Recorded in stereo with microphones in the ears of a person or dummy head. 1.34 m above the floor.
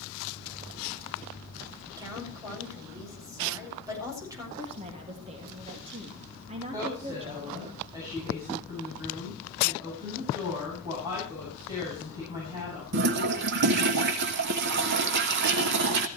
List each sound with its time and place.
1.9 s a woman speaking: 20° right (ahead or behind), 6 m
4.6 s a woman speaking: 35° right (ahead or behind), 2 m
6.7 s a woman speaking: 20° right (ahead or behind), 7.5 m
12.9 s a toilet flushing: 55° right (ahead or behind), 1.1 m